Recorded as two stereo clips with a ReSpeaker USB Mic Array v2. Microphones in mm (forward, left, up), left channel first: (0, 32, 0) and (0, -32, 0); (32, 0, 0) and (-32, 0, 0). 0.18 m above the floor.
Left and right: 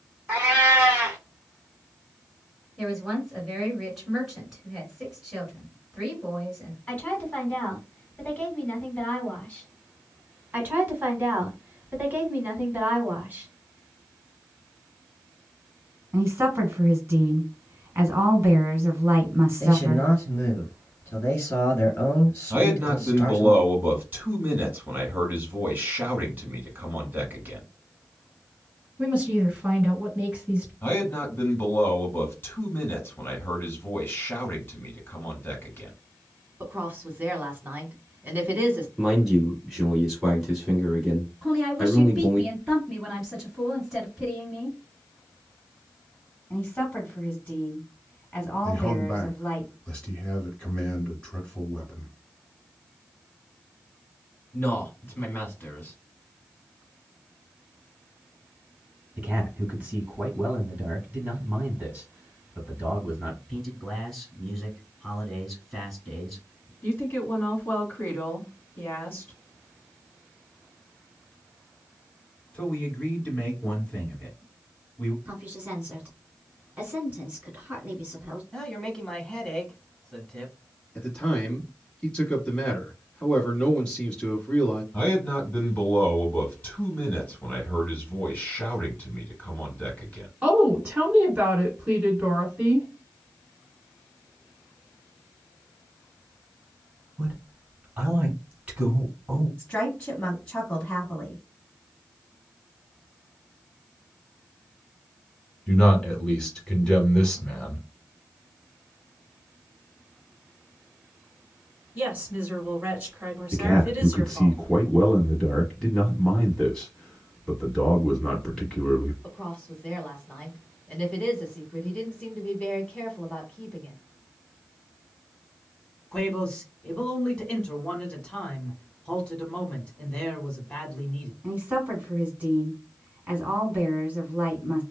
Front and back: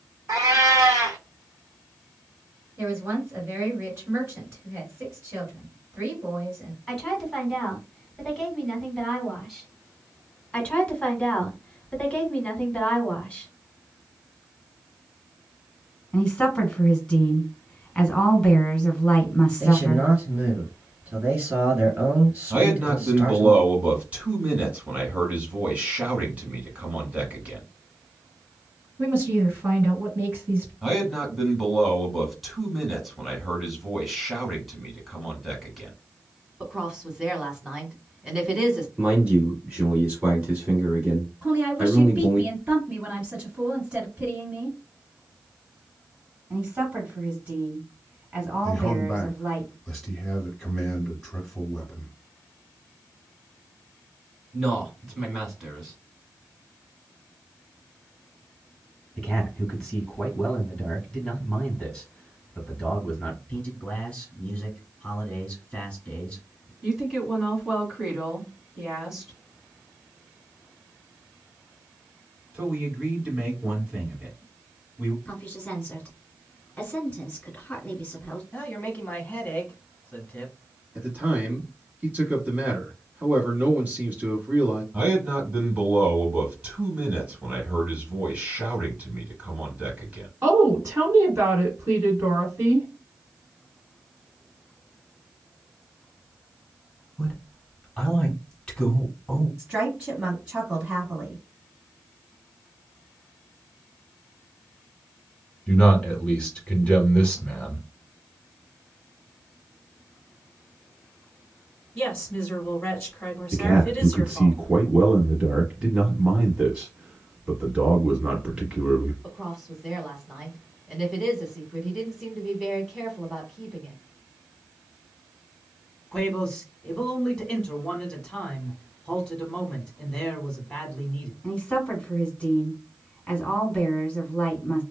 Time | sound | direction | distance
0.3 | a cat meowing | 160° right | 1.1 m
2.8 | a woman speaking | 175° right | 1.7 m
6.9 | a woman speaking | 85° left | 1.5 m
10.5 | a woman speaking | 60° right | 1.2 m
16.1 | a woman speaking | 70° right | 1.3 m
19.6 | a man speaking | 135° left | 1.6 m
22.5 | a man speaking | 130° right | 1.2 m
29.0 | a woman speaking | 155° right | 2.0 m
30.8 | a man speaking | 95° left | 1.2 m
36.6 | a woman speaking | 115° right | 1.1 m
39.0 | a man speaking | 175° right | 1.6 m
41.4 | a woman speaking | 155° right | 1.2 m
46.5 | a woman speaking | 135° left | 1.9 m
48.6 | a man speaking | 70° left | 1.7 m
54.5 | a man speaking | 100° left | 1.8 m
59.2 | a man speaking | 80° right | 1.7 m
63.5 | a man speaking | 5° left | 1.6 m
66.8 | a woman speaking | 105° left | 1.5 m
72.5 | a man speaking | 130° left | 1.7 m
75.2 | a woman speaking | 55° right | 1.5 m
78.5 | a man speaking | 25° left | 1.1 m
81.0 | a man speaking | 150° left | 1.2 m
84.9 | a man speaking | 130° left | 1.9 m
90.4 | a woman speaking | 150° right | 1.6 m
97.2 | a man speaking | 60° right | 1.2 m
99.6 | a woman speaking | 130° left | 1.2 m
105.7 | a man speaking | 40° left | 1.3 m
112.0 | a woman speaking | 65° right | 1.1 m
113.5 | a man speaking | 160° left | 1.2 m
119.2 | a woman speaking | 100° left | 1.2 m
126.1 | a man speaking | 55° left | 1.2 m
131.4 | a woman speaking | 55° right | 1.5 m